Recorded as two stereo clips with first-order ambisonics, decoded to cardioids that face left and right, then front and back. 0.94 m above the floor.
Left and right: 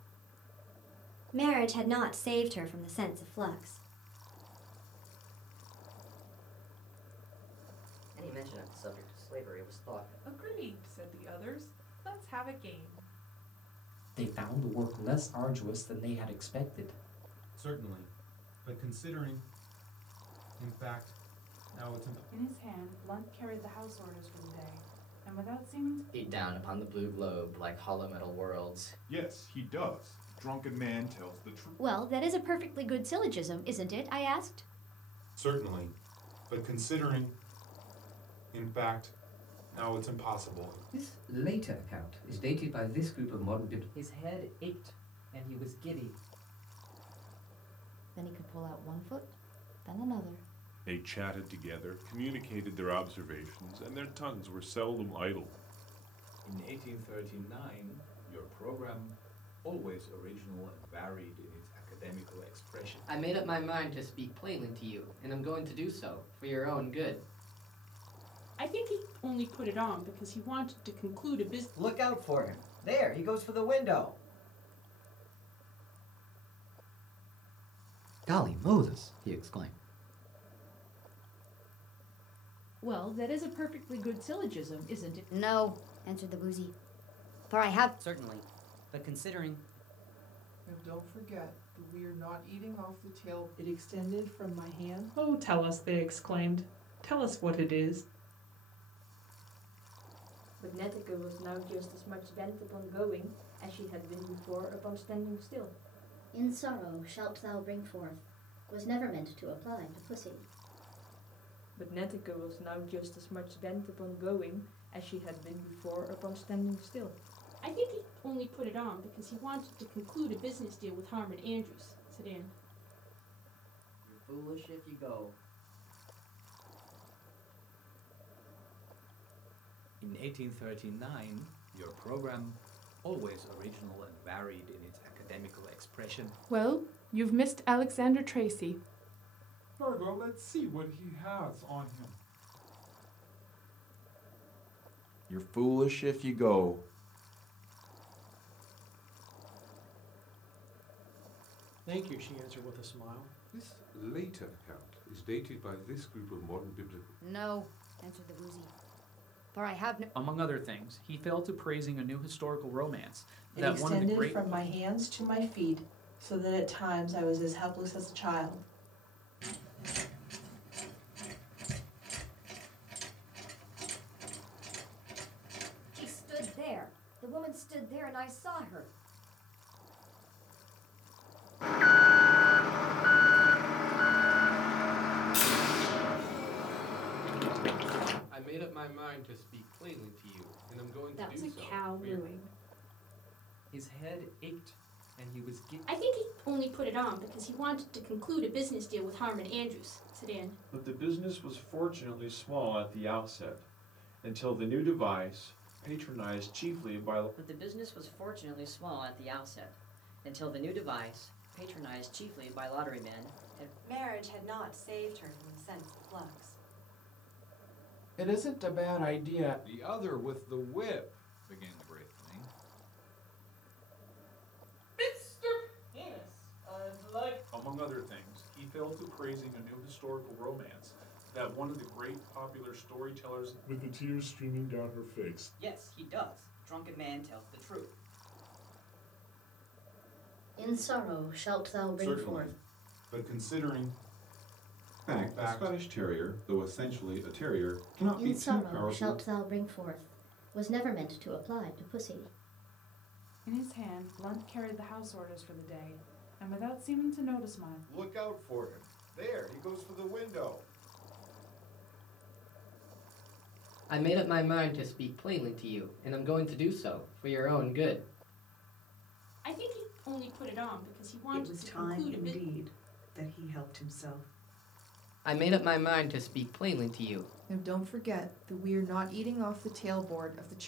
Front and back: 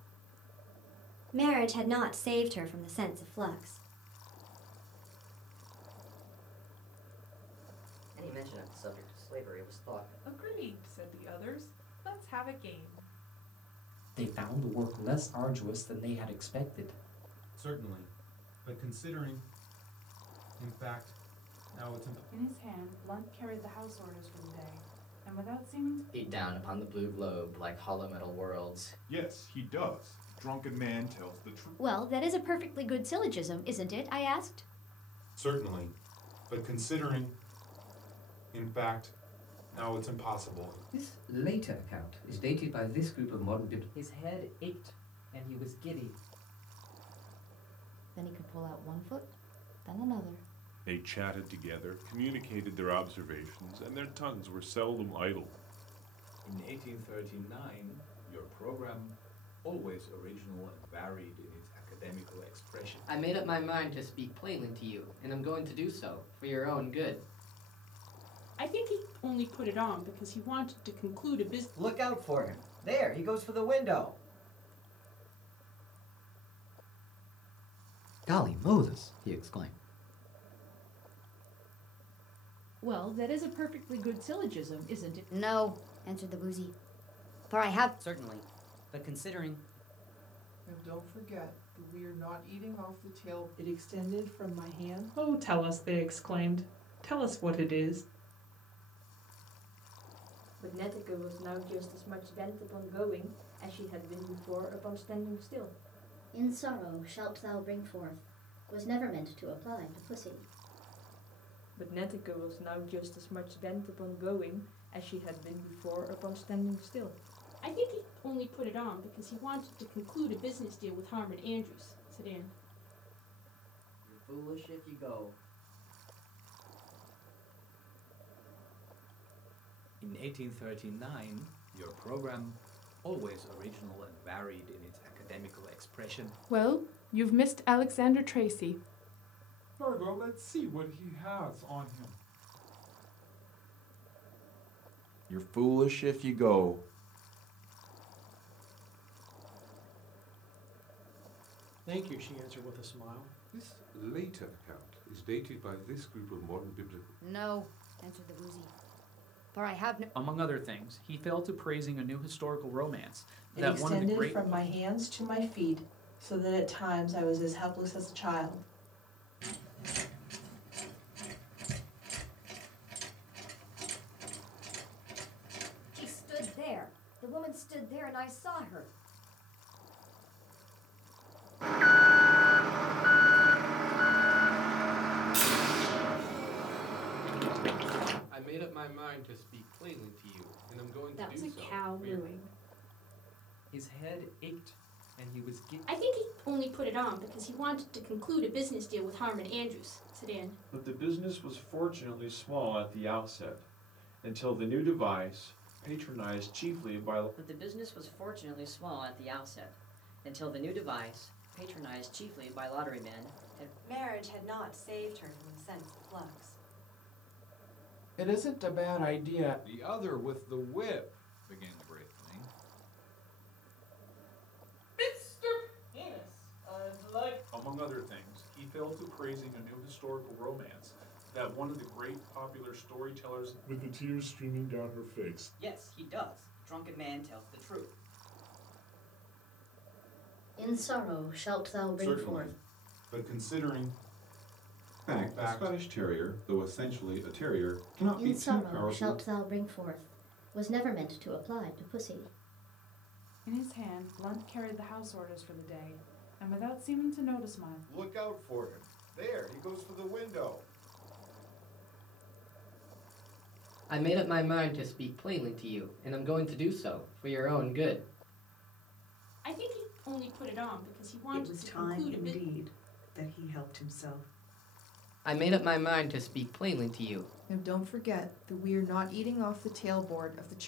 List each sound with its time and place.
1.3 s a woman speaking: 125° right, 1.6 m; by 3.8 s 85° left, 1.0 m
8.2 s a man speaking: 145° right, 1.7 m
10.2 s a woman speaking: 5° right, 1.2 m
14.2 s a man speaking: 35° left, 1.5 m
17.6 s a man speaking: 145° right, 2.5 m
22.3 s a woman speaking: 120° right, 2 m
26.1 s a man speaking: 90° right, 2 m
29.1 s a man speaking: 25° left, 1.1 m
31.8 s a woman speaking: 50° right, 0.7 m
35.4 s a man speaking: 90° right, 2.5 m
40.9 s a man speaking: 20° left, 1.7 m
44.0 s a man speaking: 25° right, 1.0 m
48.2 s a woman speaking: 145° right, 0.8 m
50.9 s a man speaking: 165° right, 0.7 m
56.5 s a man speaking: 20° left, 1.6 m
63.1 s a man speaking: 10° right, 1.9 m
68.6 s a woman speaking: 10° left, 1.2 m
71.8 s a man speaking: 115° left, 1.1 m
78.3 s a man speaking: 40° right, 0.6 m
82.8 s a woman speaking: 165° left, 0.5 m
85.3 s a woman speaking: 80° left, 0.6 m
88.0 s a man speaking: 80° right, 0.7 m
90.7 s a woman speaking: 80° right, 2 m
93.6 s a woman speaking: 125° right, 2.0 m
95.2 s a woman speaking: 115° right, 1.3 m
100.6 s a woman speaking: 130° right, 1.8 m
106.3 s a woman speaking: 120° right, 2 m
111.8 s a woman speaking: 25° left, 1.1 m
117.6 s a woman speaking: 30° right, 0.8 m
124.0 s a man speaking: 120° right, 1.9 m
130.0 s a man speaking: 110° right, 0.7 m
136.5 s a woman speaking: 20° right, 0.6 m
139.8 s a man speaking: 110° right, 2.0 m
145.3 s a man speaking: 175° right, 0.5 m
151.9 s a man speaking: 130° right, 1.0 m
153.5 s a man speaking: 160° left, 0.9 m
157.2 s a woman speaking: 145° right, 0.5 m
160.2 s a man speaking: 135° right, 0.6 m
163.6 s a woman speaking: 90° right, 2.5 m
169.4 s a squeak: 145° right, 1.8 m
175.9 s a woman speaking: 20° right, 1.1 m
181.6 s an alarm: 125° left, 0.8 m
188.3 s a man speaking: 155° right, 1.1 m
191.2 s a woman speaking: 125° right, 2.0 m
193.7 s a man speaking: straight ahead, 1.1 m
195.9 s a woman speaking: 140° right, 1.5 m
200.7 s a man speaking: 145° right, 2 m
207.4 s a man speaking: 120° right, 1.3 m
213.8 s a woman speaking: 90° right, 2.5 m
218.2 s a woman speaking: 20° left, 1.2 m
219.7 s a man speaking: 35° left, 0.8 m
225.0 s a woman speaking: 5° left, 2 m
227.5 s a man speaking: 140° right, 2.0 m
233.7 s a man speaking: 120° left, 1.0 m
235.6 s a man speaking: 95° right, 2.5 m
240.6 s a woman speaking: 95° right, 2.5 m
242.0 s a man speaking: 135° right, 2 m
245.1 s a man speaking: 150° right, 2 m
248.2 s a woman speaking: 135° right, 1.1 m
253.5 s a woman speaking: 30° left, 1.3 m
257.9 s a man speaking: 150° right, 1.6 m
263.9 s a man speaking: 85° left, 0.9 m
269.4 s a woman speaking: 60° left, 1.6 m
271.3 s a woman speaking: 5° left, 1.6 m
275.2 s a man speaking: 60° left, 0.6 m
277.5 s a woman speaking: 15° right, 1.0 m